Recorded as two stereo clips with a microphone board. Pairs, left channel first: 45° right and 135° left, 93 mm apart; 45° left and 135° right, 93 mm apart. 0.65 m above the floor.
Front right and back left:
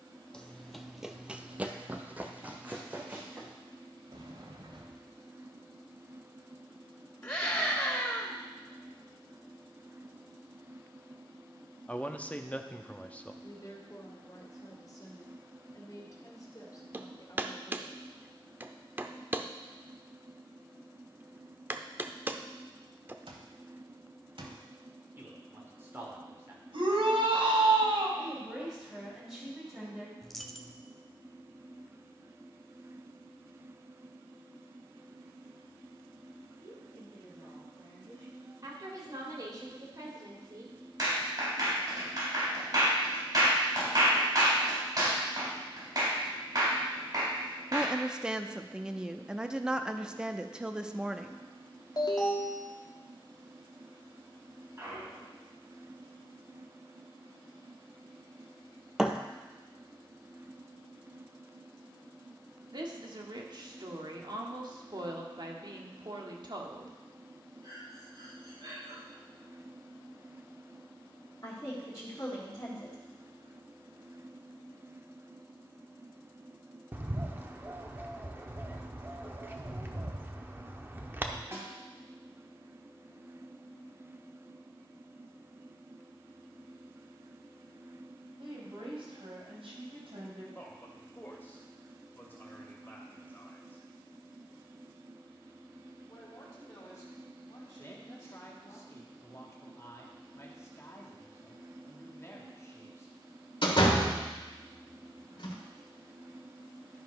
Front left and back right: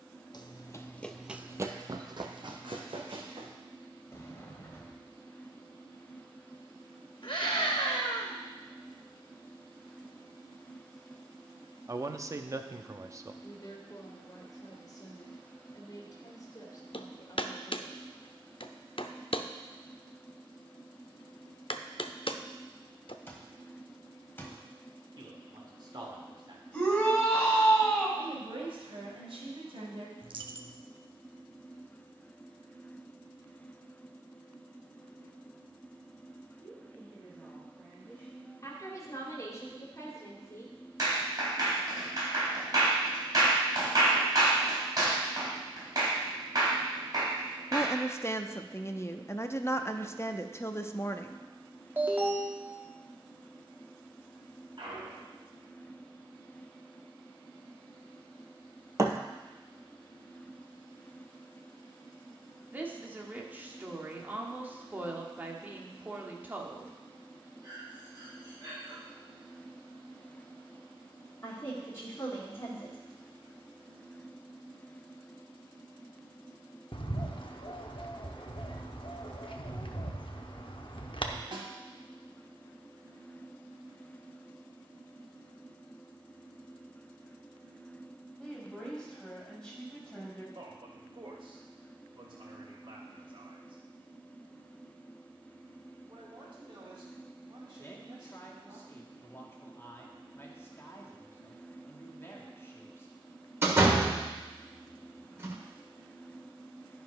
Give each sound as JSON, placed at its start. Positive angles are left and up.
{"t": 0.3, "sound": "running footsteps", "azimuth_deg": 35, "distance_m": 1.0}
{"t": 4.1, "sound": "a sliding door", "azimuth_deg": 110, "distance_m": 1.5}
{"t": 7.2, "sound": "a scream", "azimuth_deg": 15, "distance_m": 2.0}
{"t": 11.9, "sound": "a man speaking", "azimuth_deg": -110, "distance_m": 0.6}
{"t": 13.4, "sound": "a woman speaking", "azimuth_deg": 0, "distance_m": 1.9}
{"t": 16.9, "sound": "hammering", "azimuth_deg": 65, "distance_m": 0.5}
{"t": 23.3, "sound": "an alarm clock", "azimuth_deg": 110, "distance_m": 1.4}
{"t": 25.2, "sound": "a man speaking", "azimuth_deg": -165, "distance_m": 2.0}
{"t": 26.7, "sound": "a shout", "azimuth_deg": 125, "distance_m": 3.0}
{"t": 28.2, "sound": "a woman speaking", "azimuth_deg": -150, "distance_m": 2.5}
{"t": 30.2, "sound": "a dropped coin", "azimuth_deg": -135, "distance_m": 0.6}
{"t": 36.6, "sound": "a woman speaking", "azimuth_deg": 150, "distance_m": 4.5}
{"t": 38.6, "sound": "a woman speaking", "azimuth_deg": 95, "distance_m": 2.0}
{"t": 41.0, "sound": "a clap", "azimuth_deg": 175, "distance_m": 4.0}
{"t": 47.7, "sound": "a woman speaking", "azimuth_deg": 60, "distance_m": 0.5}
{"t": 52.0, "sound": "an alarm", "azimuth_deg": -75, "distance_m": 1.2}
{"t": 54.8, "sound": "a clunk", "azimuth_deg": -170, "distance_m": 3.0}
{"t": 59.0, "sound": "a thud", "azimuth_deg": -145, "distance_m": 0.7}
{"t": 62.7, "sound": "a woman speaking", "azimuth_deg": 155, "distance_m": 1.3}
{"t": 67.6, "sound": "breathing", "azimuth_deg": 170, "distance_m": 5.0}
{"t": 71.4, "sound": "a woman speaking", "azimuth_deg": -5, "distance_m": 1.6}
{"t": 76.9, "sound": "a bird", "azimuth_deg": 65, "distance_m": 0.7}
{"t": 81.5, "sound": "a snare drum", "azimuth_deg": -165, "distance_m": 2.5}
{"t": 88.4, "sound": "a woman speaking", "azimuth_deg": 130, "distance_m": 4.0}
{"t": 90.5, "sound": "a man speaking", "azimuth_deg": -115, "distance_m": 2.5}
{"t": 96.1, "sound": "a man speaking", "azimuth_deg": -100, "distance_m": 2.5}
{"t": 97.8, "sound": "a man speaking", "azimuth_deg": -5, "distance_m": 1.6}
{"t": 103.6, "sound": "a door slam", "azimuth_deg": -75, "distance_m": 1.4}